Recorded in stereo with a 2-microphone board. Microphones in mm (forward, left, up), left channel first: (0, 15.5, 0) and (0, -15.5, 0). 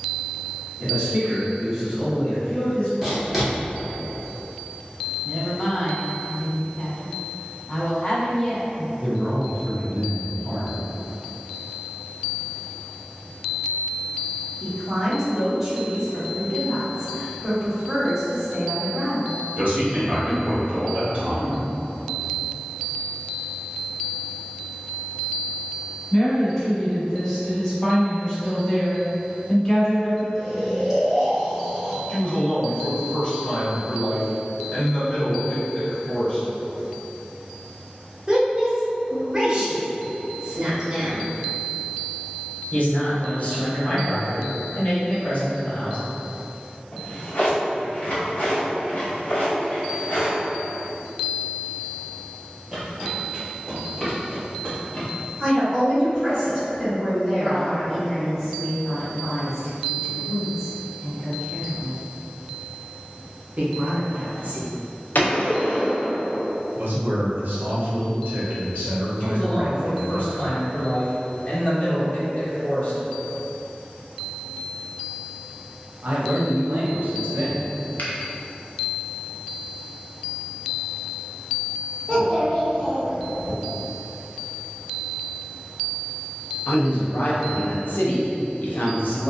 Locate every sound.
0.8 s a man speaking: 40° right (ahead or behind), 0.8 m; by 2.9 s 55° left (ahead or behind), 0.7 m
3.0 s writing: 10° right (ahead or behind), 1.0 m
5.2 s a woman speaking: 25° left (ahead or behind), 0.6 m
9.0 s a man speaking: 15° left (ahead or behind), 0.5 m
14.6 s a woman speaking: 5° right (ahead or behind), 0.8 m
19.6 s a man speaking: 40° right (ahead or behind), 0.9 m
26.1 s a woman speaking: 20° left (ahead or behind), 0.9 m
30.4 s snoring: centre (ahead or behind), 1.5 m
32.1 s a man speaking: 35° left (ahead or behind), 1.3 m
38.3 s a woman speaking: 20° right (ahead or behind), 0.8 m
42.7 s a man speaking: 65° left (ahead or behind), 1.2 m
46.9 s a drawer: 65° left (ahead or behind), 0.9 m
52.7 s footsteps: 20° right (ahead or behind), 1.5 m; by 55.1 s 30° left (ahead or behind), 1.5 m
55.4 s a woman speaking: 15° right (ahead or behind), 1.2 m
57.4 s a woman speaking: 5° left (ahead or behind), 1.3 m
63.6 s a woman speaking: 50° right (ahead or behind), 0.7 m
65.2 s a gunshot: 65° left (ahead or behind), 0.5 m
66.8 s a man speaking: 70° right (ahead or behind), 0.7 m
69.2 s a man speaking: 60° left (ahead or behind), 1.0 m
76.0 s a man speaking: 75° right (ahead or behind), 0.7 m
78.0 s a finger snap: 65° left (ahead or behind), 0.5 m
82.1 s a child speaking: 20° left (ahead or behind), 1.1 m
86.7 s a man speaking: 70° left (ahead or behind), 0.6 m